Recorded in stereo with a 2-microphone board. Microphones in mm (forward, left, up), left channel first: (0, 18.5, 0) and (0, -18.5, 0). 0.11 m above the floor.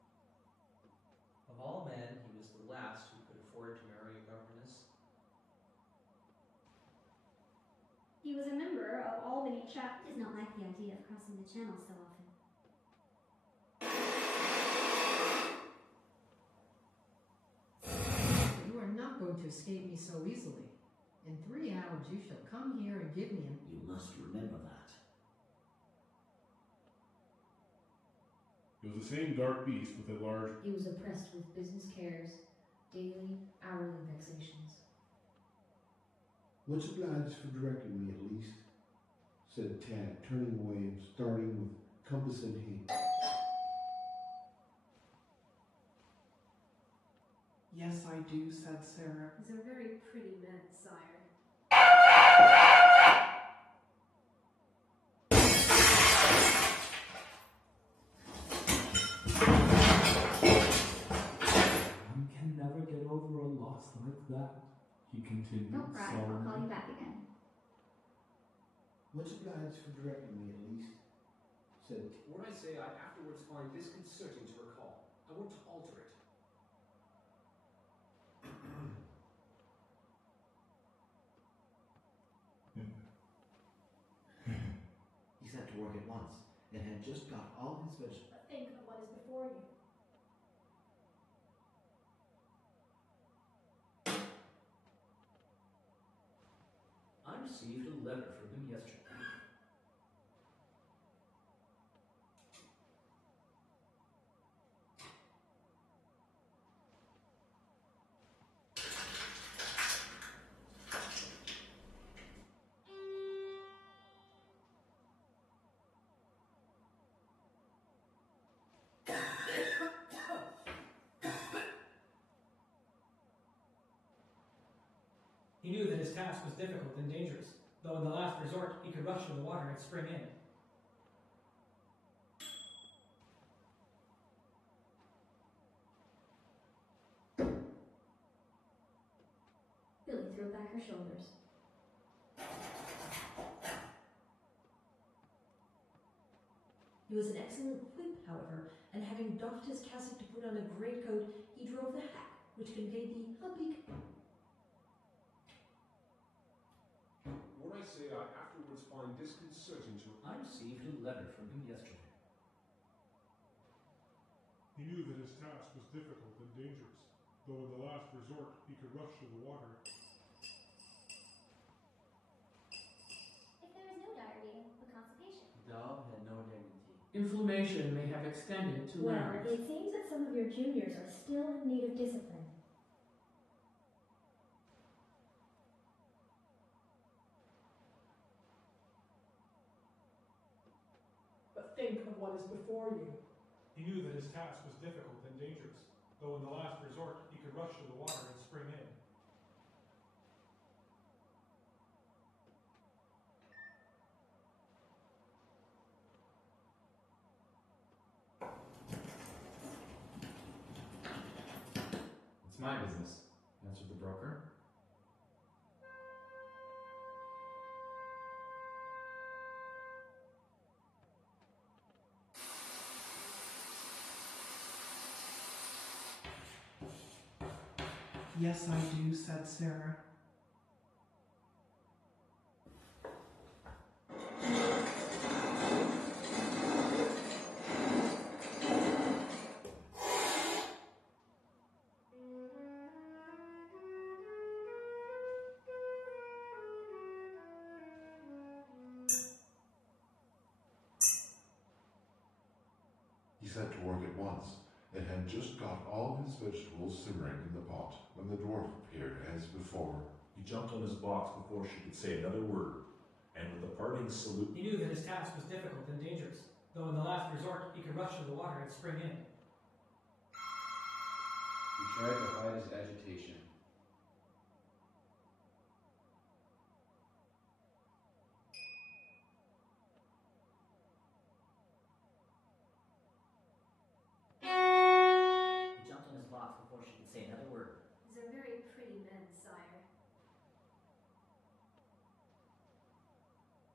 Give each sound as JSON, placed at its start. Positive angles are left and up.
{"t": 1.5, "sound": "a man speaking", "side_deg": -30, "distance_m": 1.9}
{"t": 8.2, "sound": "a woman speaking", "side_deg": 20, "distance_m": 1.1}
{"t": 10.0, "sound": "a woman speaking", "side_deg": -20, "distance_m": 1.1}
{"t": 13.8, "sound": "breathing", "side_deg": -60, "distance_m": 0.6}
{"t": 18.6, "sound": "a woman speaking", "side_deg": -25, "distance_m": 1.1}
{"t": 23.6, "sound": "a man speaking", "side_deg": -10, "distance_m": 1.9}
{"t": 28.8, "sound": "a man speaking", "side_deg": -5, "distance_m": 1.2}
{"t": 30.6, "sound": "a woman speaking", "side_deg": -30, "distance_m": 1.5}
{"t": 36.7, "sound": "a man speaking", "side_deg": -15, "distance_m": 1.6}
{"t": 42.9, "sound": "a doorbell", "side_deg": -25, "distance_m": 1.5}
{"t": 47.7, "sound": "a woman speaking", "side_deg": -20, "distance_m": 1.1}
{"t": 49.4, "sound": "a woman speaking", "side_deg": -10, "distance_m": 1.3}
{"t": 51.7, "sound": "a scream", "side_deg": 10, "distance_m": 1.7}
{"t": 55.3, "sound": "breaking glass", "side_deg": 40, "distance_m": 1.0}
{"t": 62.0, "sound": "a man speaking", "side_deg": -45, "distance_m": 1.6}
{"t": 65.7, "sound": "a woman speaking", "side_deg": 20, "distance_m": 1.2}
{"t": 69.1, "sound": "a man speaking", "side_deg": -20, "distance_m": 1.7}
{"t": 72.2, "sound": "a man speaking", "side_deg": -10, "distance_m": 1.8}
{"t": 78.4, "sound": "throat clearing", "side_deg": 40, "distance_m": 0.6}
{"t": 82.8, "sound": "laughter", "side_deg": -25, "distance_m": 1.4}
{"t": 85.4, "sound": "a man speaking", "side_deg": -35, "distance_m": 1.9}
{"t": 88.3, "sound": "a woman speaking", "side_deg": -20, "distance_m": 1.5}
{"t": 94.1, "sound": "a snare drum", "side_deg": 5, "distance_m": 0.9}
{"t": 97.2, "sound": "a man speaking", "side_deg": 10, "distance_m": 1.5}
{"t": 99.0, "sound": "a guitar", "side_deg": 5, "distance_m": 0.8}
{"t": 102.4, "sound": "tape being pulled", "side_deg": 5, "distance_m": 1.8}
{"t": 108.8, "sound": "crumpling", "side_deg": -15, "distance_m": 1.7}
{"t": 112.8, "sound": "a violin", "side_deg": 25, "distance_m": 0.9}
{"t": 119.1, "sound": "a cough", "side_deg": -5, "distance_m": 1.5}
{"t": 120.7, "sound": "a cupboard door", "side_deg": 35, "distance_m": 0.7}
{"t": 125.6, "sound": "a man speaking", "side_deg": -40, "distance_m": 1.6}
{"t": 132.4, "sound": "a microwave", "side_deg": -10, "distance_m": 1.0}
{"t": 137.4, "sound": "knocking", "side_deg": -20, "distance_m": 1.1}
{"t": 140.1, "sound": "a woman speaking", "side_deg": 0, "distance_m": 1.8}
{"t": 142.4, "sound": "a zipper", "side_deg": 25, "distance_m": 1.9}
{"t": 147.1, "sound": "a woman speaking", "side_deg": 5, "distance_m": 1.4}
{"t": 153.9, "sound": "a cupboard door", "side_deg": -45, "distance_m": 1.6}
{"t": 157.5, "sound": "a man speaking", "side_deg": 25, "distance_m": 1.8}
{"t": 160.2, "sound": "a man speaking", "side_deg": -30, "distance_m": 1.8}
{"t": 164.8, "sound": "a man speaking", "side_deg": 15, "distance_m": 1.2}
{"t": 169.8, "sound": "a dropped coin", "side_deg": -30, "distance_m": 0.8}
{"t": 173.6, "sound": "a woman speaking", "side_deg": 15, "distance_m": 2.0}
{"t": 175.5, "sound": "a man speaking", "side_deg": 30, "distance_m": 1.3}
{"t": 177.1, "sound": "a woman speaking", "side_deg": 0, "distance_m": 1.2}
{"t": 179.0, "sound": "a woman speaking", "side_deg": 20, "distance_m": 1.4}
{"t": 191.6, "sound": "a woman speaking", "side_deg": 0, "distance_m": 1.9}
{"t": 193.8, "sound": "a man speaking", "side_deg": 30, "distance_m": 1.8}
{"t": 198.1, "sound": "chewing", "side_deg": 0, "distance_m": 1.1}
{"t": 203.4, "sound": "a microwave", "side_deg": -15, "distance_m": 1.2}
{"t": 208.4, "sound": "writing", "side_deg": 0, "distance_m": 0.9}
{"t": 212.4, "sound": "a man speaking", "side_deg": -30, "distance_m": 1.8}
{"t": 215.8, "sound": "a flute", "side_deg": 30, "distance_m": 0.5}
{"t": 222.3, "sound": "frying", "side_deg": 5, "distance_m": 1.4}
{"t": 226.2, "sound": "writing", "side_deg": 15, "distance_m": 0.9}
{"t": 228.3, "sound": "a woman speaking", "side_deg": 10, "distance_m": 1.2}
{"t": 232.7, "sound": "footsteps", "side_deg": 85, "distance_m": 0.6}
{"t": 234.1, "sound": "crushing", "side_deg": 30, "distance_m": 1.0}
{"t": 239.6, "sound": "a hiss", "side_deg": -60, "distance_m": 0.6}
{"t": 242.1, "sound": "a flute", "side_deg": 10, "distance_m": 0.5}
{"t": 249.1, "sound": "hammering", "side_deg": -10, "distance_m": 0.9}
{"t": 253.4, "sound": "a man speaking", "side_deg": 15, "distance_m": 1.5}
{"t": 260.4, "sound": "a man speaking", "side_deg": 15, "distance_m": 1.2}
{"t": 264.5, "sound": "a man speaking", "side_deg": -35, "distance_m": 1.7}
{"t": 270.3, "sound": "a phone ringing", "side_deg": -5, "distance_m": 1.4}
{"t": 271.8, "sound": "a man speaking", "side_deg": 35, "distance_m": 1.9}
{"t": 278.5, "sound": "a clink", "side_deg": 15, "distance_m": 1.3}
{"t": 284.4, "sound": "a violin", "side_deg": 10, "distance_m": 1.3}
{"t": 285.8, "sound": "a man speaking", "side_deg": 30, "distance_m": 1.3}
{"t": 288.0, "sound": "a woman speaking", "side_deg": 30, "distance_m": 1.2}